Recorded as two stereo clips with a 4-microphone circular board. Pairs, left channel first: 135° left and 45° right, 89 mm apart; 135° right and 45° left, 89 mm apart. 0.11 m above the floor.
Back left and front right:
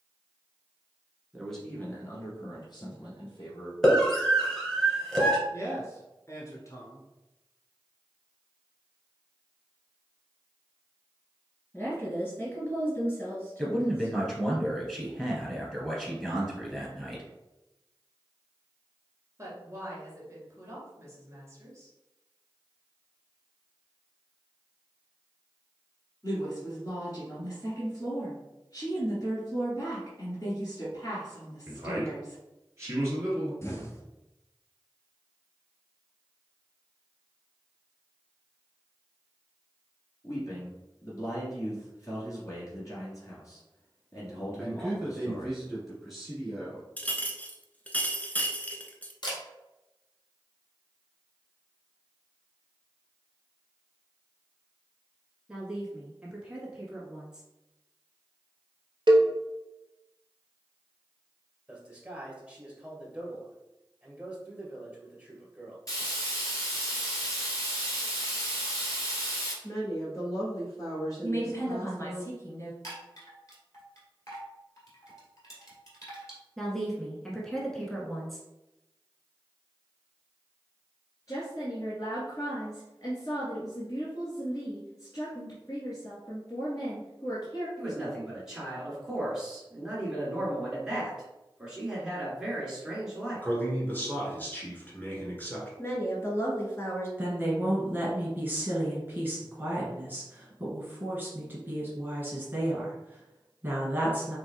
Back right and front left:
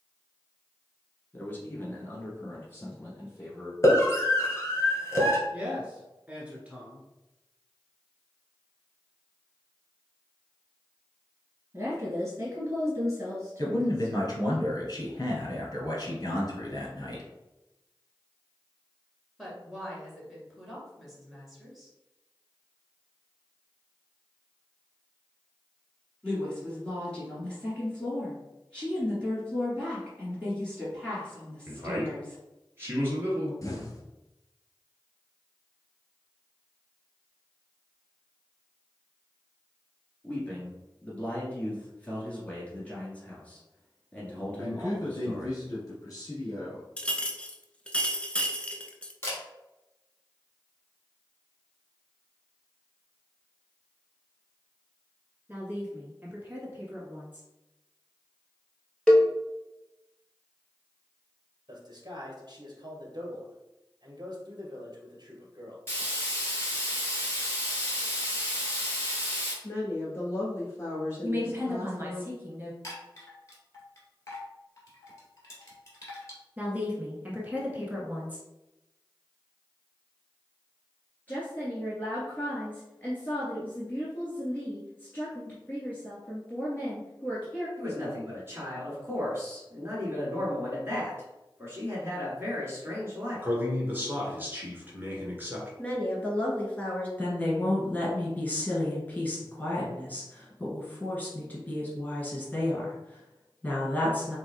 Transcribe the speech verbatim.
There was even an undercurrent of sentiment in favor of... Yes, answered Tom. And after this, they composed themselves to... It wouldn't have been much wonder if she had, after what she'd gone through that night. But why has it been put off, Missus Masters? Louis was lodging on the second floor. She in the third floor back, and they used to pass on the Behind. stairs. She was a little... Weeping, the blithe youth felt his way to the giant's house, and told him all the story. Cooper then visited the Presidio. Now leave me, and prepare the paper at once. Thus disguised, she is called the Dodola, and goes through the village with a troop of girls. Many of the lovely flowers in you may depend upon my seeking no. Now leave me, and prepare the paper at once. Just then he heard loud cries, and saw that it was the beautiful Zélie struggling to free herself from four men who were carrying... It was nothing but a child, of course, and not even a normal one at that, for she had had a very strange life. Carlini besought his chief to make an exception. Many of the lovely flowers... Then they won't let me be silly in peace and quietness, but will force me to be as wise as they are. Now that's not...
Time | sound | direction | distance
1.3 | a man speaking | 115° right | 1.1 m
3.8 | a scream | 150° right | 1.6 m
5.5 | a man speaking | 110° left | 1.3 m
11.7 | a woman speaking | 80° left | 1.9 m
13.6 | a man speaking | 145° right | 1.5 m
19.4 | a woman speaking | 45° right | 1.7 m
26.2 | a woman speaking | 150° left | 1.9 m
31.7 | a man speaking | 5° right | 1.7 m
33.6 | an explosion | 175° right | 0.8 m
40.2 | a man speaking | 160° left | 1.8 m
44.6 | a man speaking | 145° right | 1.9 m
47.0 | a clink | 170° left | 0.6 m
49.2 | a camera shutter | 165° left | 2.0 m
55.5 | a woman speaking | 20° left | 1.4 m
59.1 | a cowbell | 50° right | 1.0 m
61.7 | a man speaking | 25° left | 1.8 m
65.9 | frying | 170° left | 1.9 m
69.6 | a woman speaking | 175° left | 2.0 m
71.2 | a woman speaking | 95° left | 1.6 m
72.8 | a chime | 175° left | 1.8 m
76.6 | a woman speaking | 55° left | 1.1 m
81.3 | a woman speaking | 160° left | 1.5 m
87.8 | a man speaking | 30° left | 1.9 m
93.4 | a man speaking | 85° left | 1.5 m
95.8 | a woman speaking | 165° left | 1.2 m
97.2 | a woman speaking | 85° right | 1.7 m